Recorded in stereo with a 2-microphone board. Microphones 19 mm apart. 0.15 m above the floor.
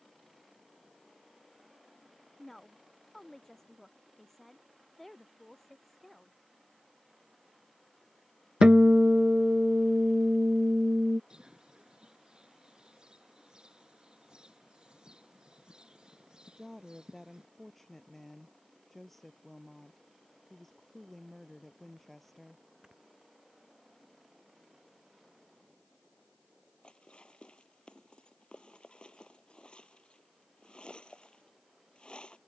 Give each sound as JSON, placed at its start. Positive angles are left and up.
{"t": 2.4, "sound": "a woman speaking", "side_deg": 15}
{"t": 8.6, "sound": "a guitar", "side_deg": -60}
{"t": 11.3, "sound": "a bird", "side_deg": -55}
{"t": 16.4, "sound": "a woman speaking", "side_deg": 15}
{"t": 22.8, "sound": "snoring", "side_deg": -35}
{"t": 26.8, "sound": "dishes clattering", "side_deg": 65}